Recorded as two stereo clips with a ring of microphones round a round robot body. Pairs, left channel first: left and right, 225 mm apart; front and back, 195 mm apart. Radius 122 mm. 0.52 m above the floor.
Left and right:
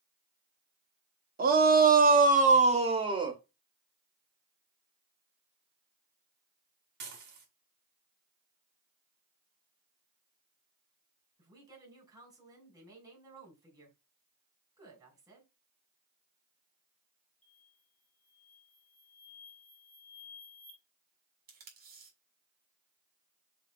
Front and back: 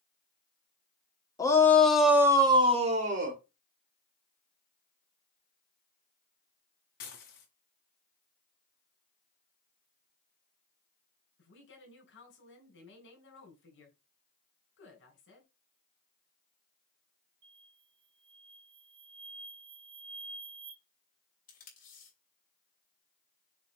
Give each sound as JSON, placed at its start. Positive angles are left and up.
{"t": 1.4, "sound": "a shout", "azimuth_deg": -65, "distance_m": 1.4}
{"t": 7.0, "sound": "dishes clattering", "azimuth_deg": -50, "distance_m": 3.0}
{"t": 11.4, "sound": "a woman speaking", "azimuth_deg": -15, "distance_m": 3.5}
{"t": 17.4, "sound": "an explosion", "azimuth_deg": 170, "distance_m": 2.0}
{"t": 21.5, "sound": "tape being pulled", "azimuth_deg": -45, "distance_m": 3.0}